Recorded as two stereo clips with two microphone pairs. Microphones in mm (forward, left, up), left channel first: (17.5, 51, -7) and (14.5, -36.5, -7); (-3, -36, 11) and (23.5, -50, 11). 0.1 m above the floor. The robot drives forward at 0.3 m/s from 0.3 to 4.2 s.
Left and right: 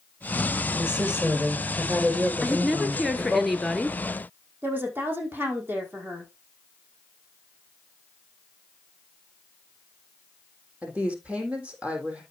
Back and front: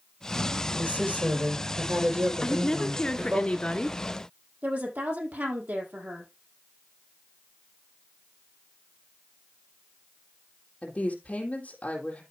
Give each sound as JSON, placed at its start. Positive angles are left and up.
{"t": 0.7, "sound": "a woman speaking", "azimuth_deg": -15, "distance_m": 6.5}
{"t": 2.4, "sound": "a woman speaking", "azimuth_deg": 175, "distance_m": 1.2}
{"t": 4.6, "sound": "a woman speaking", "azimuth_deg": -25, "distance_m": 4.5}
{"t": 10.8, "sound": "a woman speaking", "azimuth_deg": -165, "distance_m": 3.5}